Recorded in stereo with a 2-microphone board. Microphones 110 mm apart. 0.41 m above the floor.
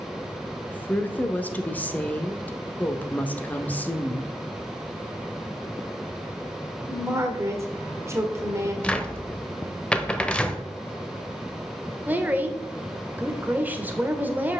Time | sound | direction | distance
0.7 | a woman speaking | 15° left (ahead or behind) | 0.8 m
6.9 | a woman speaking | 25° right (ahead or behind) | 1.5 m
8.8 | a cupboard door | 10° left (ahead or behind) | 0.8 m
12.1 | a woman speaking | 15° right (ahead or behind) | 1.2 m